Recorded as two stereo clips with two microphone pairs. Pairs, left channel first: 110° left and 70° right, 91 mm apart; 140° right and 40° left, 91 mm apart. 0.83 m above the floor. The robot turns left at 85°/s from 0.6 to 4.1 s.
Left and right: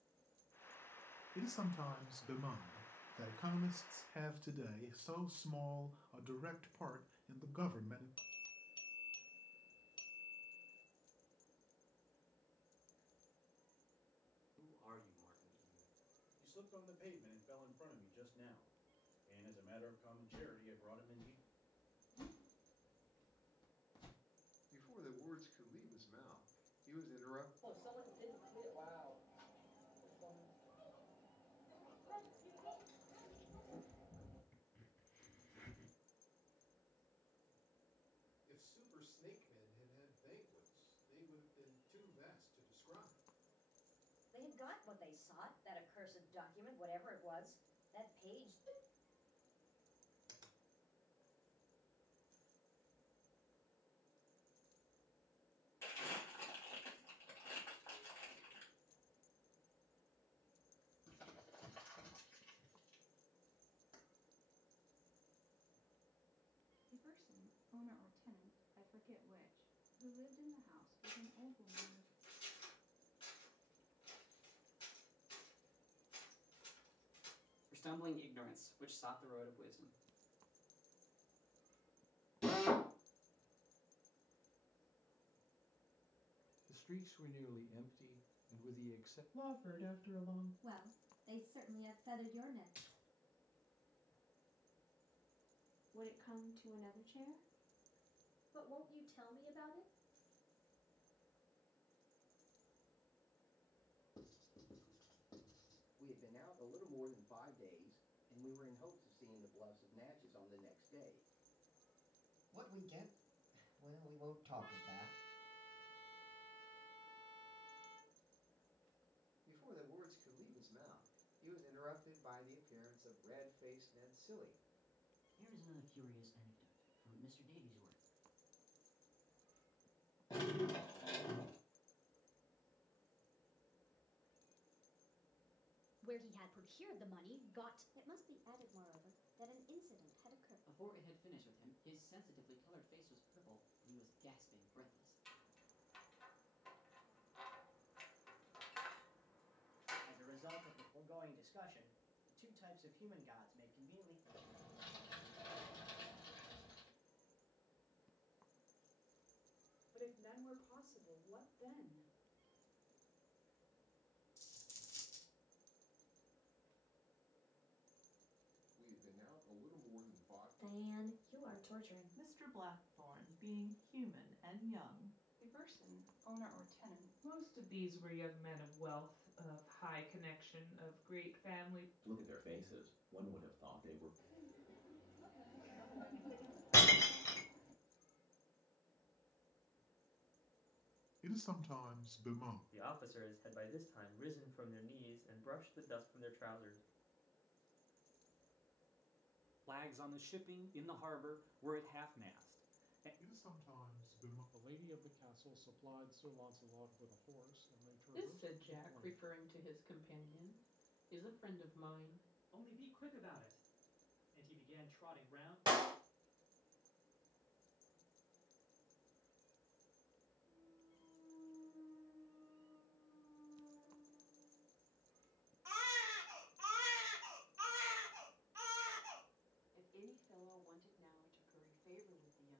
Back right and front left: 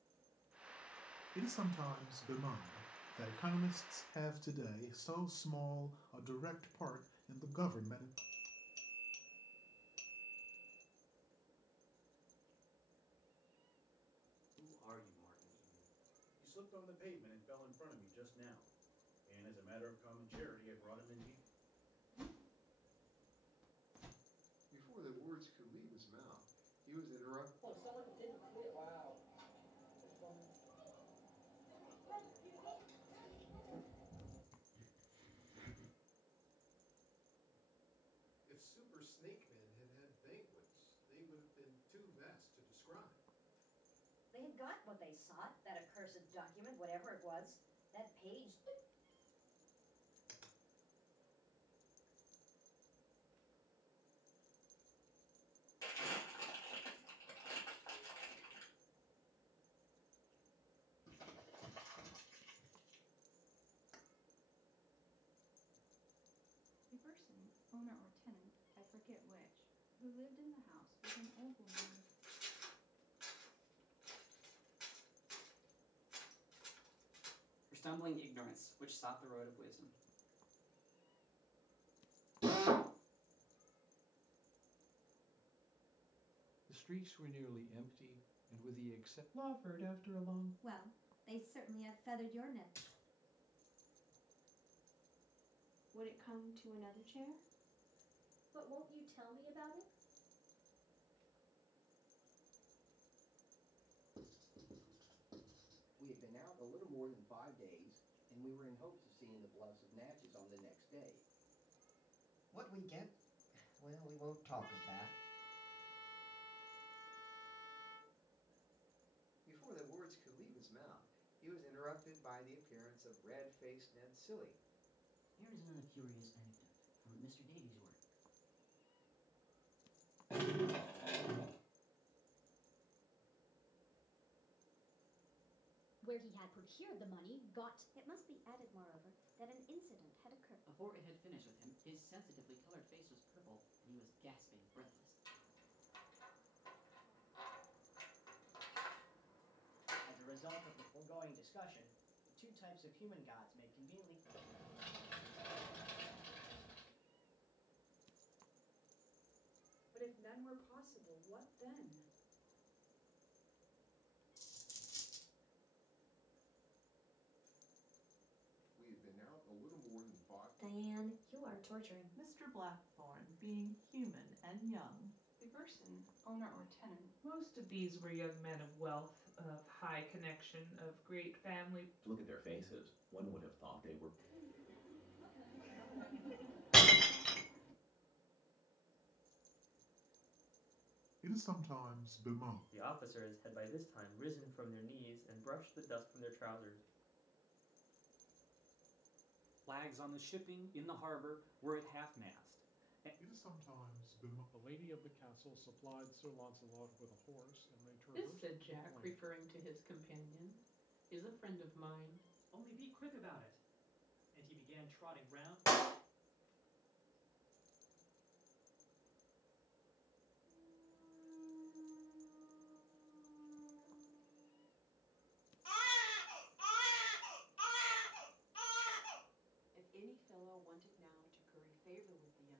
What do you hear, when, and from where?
1.4 s a man speaking: 95° left, 0.6 m; by 8.1 s 135° right, 0.6 m
8.2 s a bell: 90° left, 0.6 m
14.6 s a man speaking: 145° right, 1.6 m
16.4 s a man speaking: 170° left, 3.5 m
20.3 s a whoosh: 115° left, 1.2 m
24.7 s a man speaking: 35° left, 1.0 m
27.6 s a microwave: 175° left, 2 m
34.5 s a crack: 50° left, 1.4 m
38.5 s a man speaking: 155° left, 3.5 m
44.3 s a woman speaking: 155° left, 3 m
48.7 s a cowbell: 175° right, 3 m
50.3 s a finger snap: 30° right, 1.0 m
55.8 s crumpling: 170° left, 1.8 m
61.1 s crumpling: straight behind, 2.0 m
63.9 s keys jangling: 50° right, 1.0 m
66.9 s a woman speaking: 35° right, 1.0 m
71.0 s scissors: 125° left, 2.5 m
77.7 s a man speaking: 170° left, 2.5 m
82.4 s a drill: 35° left, 1.5 m
86.7 s a man speaking: 120° left, 0.6 m
89.3 s a woman speaking: 140° left, 3 m
90.6 s a woman speaking: 55° right, 1.3 m
92.8 s a splash: 130° right, 0.7 m
95.9 s a woman speaking: 125° left, 2.5 m
98.5 s a woman speaking: 70° left, 1.2 m
104.2 s writing: 75° left, 1.1 m
106.0 s a man speaking: 170° left, 1.6 m
112.5 s a man speaking: 80° right, 1.5 m
114.6 s a trumpet: 170° left, 2.5 m
119.5 s a man speaking: 60° right, 1.0 m
125.4 s a man speaking: 175° right, 1.2 m
130.3 s dripping: 155° left, 2.5 m
136.0 s a woman speaking: 160° right, 0.7 m
137.9 s a woman speaking: 30° right, 0.7 m
140.7 s a man speaking: 105° left, 1.0 m
145.2 s scissors: 165° right, 0.7 m
150.1 s a man speaking: 115° right, 1.0 m
154.2 s typing on a keyboard: 145° left, 2.0 m
159.9 s a woman speaking: 165° left, 3 m
164.4 s a dropped coin: 170° left, 0.7 m
168.8 s a man speaking: 80° right, 1.1 m
170.6 s a woman speaking: 125° left, 2.0 m
172.2 s a woman speaking: 15° right, 1.0 m
175.4 s a woman speaking: 155° left, 3 m
177.2 s a woman speaking: 140° left, 2.5 m
182.0 s a man speaking: 60° right, 1.3 m
184.2 s laughter: 145° left, 3 m
186.7 s breaking glass: 140° left, 0.7 m
191.2 s a man speaking: 35° left, 0.6 m
192.7 s a man speaking: 165° left, 0.9 m
199.7 s a man speaking: 15° right, 0.7 m
203.2 s a man speaking: 155° left, 1.2 m
204.5 s a man speaking: 75° right, 0.6 m
208.1 s a woman speaking: 145° left, 3 m
212.5 s a man speaking: 140° left, 2.5 m
215.7 s a clap: 95° right, 1.4 m
220.4 s a clunk: 135° left, 1.8 m
225.7 s a baby crying: 130° right, 1.0 m
229.7 s a woman speaking: 125° left, 1.9 m